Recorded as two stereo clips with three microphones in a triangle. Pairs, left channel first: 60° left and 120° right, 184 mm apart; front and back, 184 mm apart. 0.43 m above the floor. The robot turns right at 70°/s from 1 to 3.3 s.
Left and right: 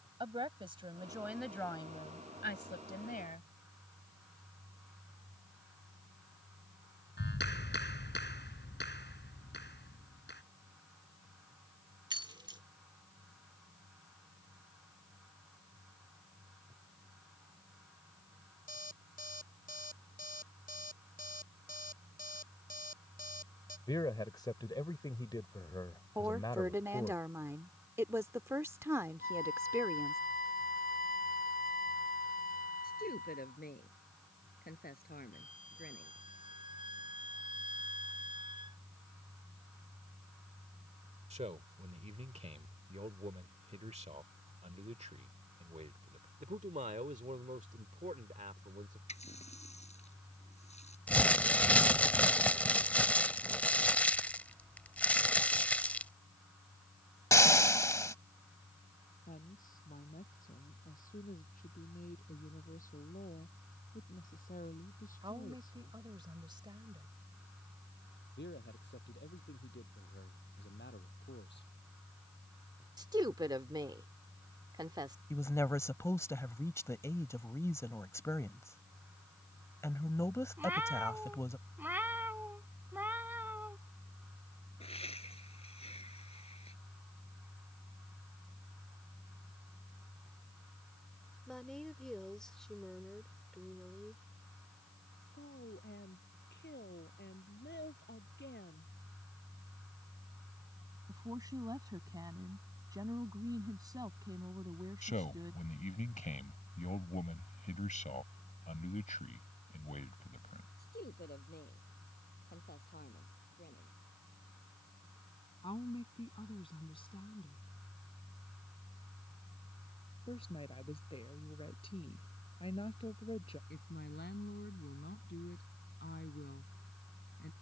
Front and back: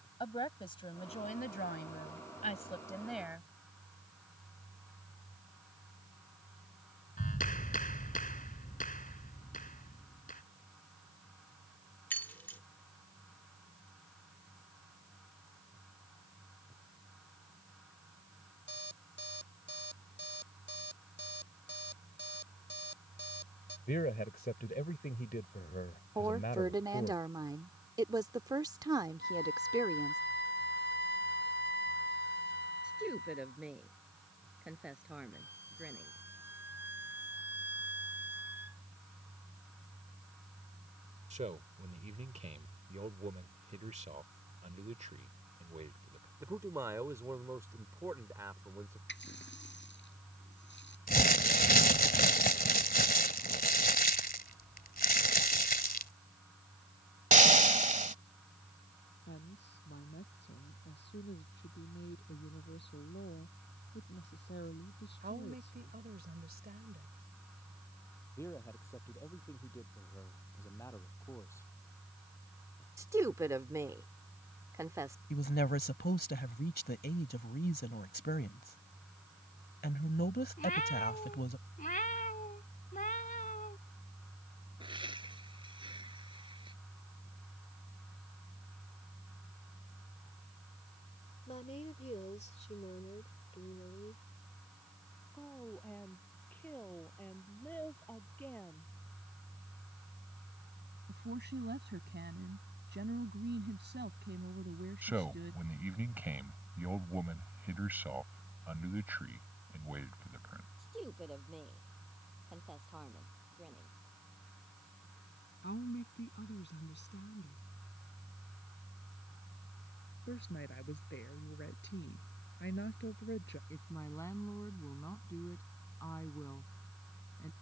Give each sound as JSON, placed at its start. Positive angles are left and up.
{"t": 0.2, "sound": "a woman speaking", "azimuth_deg": -60}
{"t": 7.2, "sound": "a clap", "azimuth_deg": 45}
{"t": 12.1, "sound": "keys jangling", "azimuth_deg": -70}
{"t": 18.7, "sound": "an alarm clock", "azimuth_deg": 20}
{"t": 23.9, "sound": "a man speaking", "azimuth_deg": 0}
{"t": 26.1, "sound": "a woman speaking", "azimuth_deg": -170}
{"t": 29.2, "sound": "a flute", "azimuth_deg": 20}
{"t": 32.8, "sound": "a woman speaking", "azimuth_deg": 95}
{"t": 35.3, "sound": "a violin", "azimuth_deg": 15}
{"t": 41.3, "sound": "a man speaking", "azimuth_deg": -155}
{"t": 46.4, "sound": "a man speaking", "azimuth_deg": -115}
{"t": 49.1, "sound": "a running tap", "azimuth_deg": 5}
{"t": 51.1, "sound": "crumpling", "azimuth_deg": -20}
{"t": 57.3, "sound": "frying", "azimuth_deg": 135}
{"t": 59.3, "sound": "a woman speaking", "azimuth_deg": 20}
{"t": 65.2, "sound": "a woman speaking", "azimuth_deg": 180}
{"t": 68.4, "sound": "a man speaking", "azimuth_deg": 75}
{"t": 73.0, "sound": "a woman speaking", "azimuth_deg": -135}
{"t": 75.3, "sound": "a woman speaking", "azimuth_deg": -15}
{"t": 80.6, "sound": "a cat meowing", "azimuth_deg": -40}
{"t": 84.8, "sound": "laughter", "azimuth_deg": 115}
{"t": 91.5, "sound": "a woman speaking", "azimuth_deg": -25}
{"t": 95.3, "sound": "a woman speaking", "azimuth_deg": 80}
{"t": 101.1, "sound": "a woman speaking", "azimuth_deg": 170}
{"t": 105.0, "sound": "a man speaking", "azimuth_deg": 100}
{"t": 110.8, "sound": "a woman speaking", "azimuth_deg": 90}
{"t": 115.6, "sound": "a woman speaking", "azimuth_deg": 0}
{"t": 120.3, "sound": "a woman speaking", "azimuth_deg": 0}
{"t": 123.7, "sound": "a woman speaking", "azimuth_deg": 75}